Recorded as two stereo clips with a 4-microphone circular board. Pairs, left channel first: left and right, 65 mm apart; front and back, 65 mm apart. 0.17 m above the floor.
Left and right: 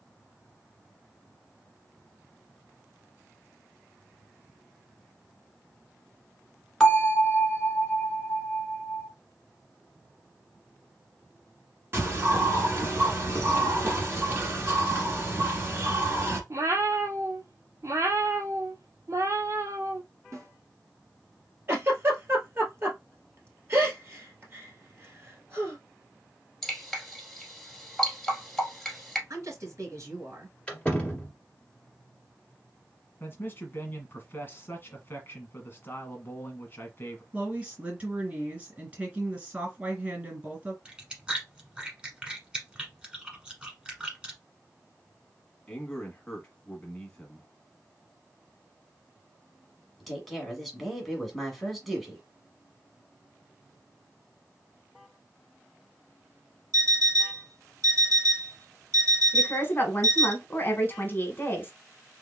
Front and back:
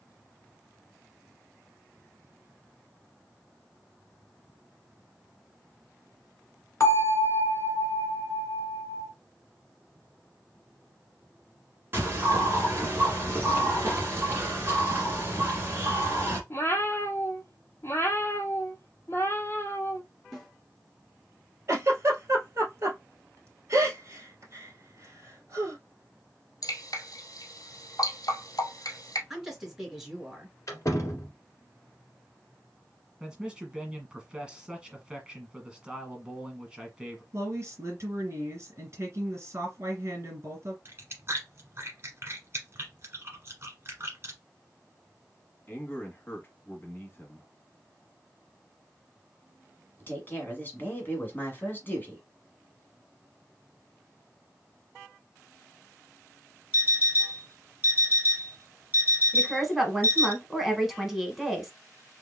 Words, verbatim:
As big as you are. Since Mister Benyon professed such affection for the style of bowling which I favor. Chloe slid to her knees and taking the soft white hand in both of anger and hurt were beneath him. Take care of this baby was my first duty. It occurs about once a month or every twenty-eight days.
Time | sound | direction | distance
6.8 | a bell | 15° left | 1.9 m
11.9 | a bird | 135° right | 1.6 m
16.5 | a cat meowing | 50° right | 0.6 m
20.3 | a snare drum | 95° right | 2 m
21.7 | a giggle | 140° right | 1.4 m
26.6 | dripping | 5° left | 1.5 m
29.3 | a woman speaking | 95° right | 2.5 m
30.7 | a door slam | 20° left | 1.5 m
33.2 | a man speaking | 110° left | 1.4 m
37.3 | a woman speaking | 155° right | 2.5 m
40.9 | chewing | 160° right | 1.2 m
45.7 | a man speaking | 20° left | 1.3 m
50.0 | a woman speaking | 5° left | 1.6 m
56.7 | an alarm clock | 125° right | 1.7 m
59.3 | a woman speaking | 95° left | 1.2 m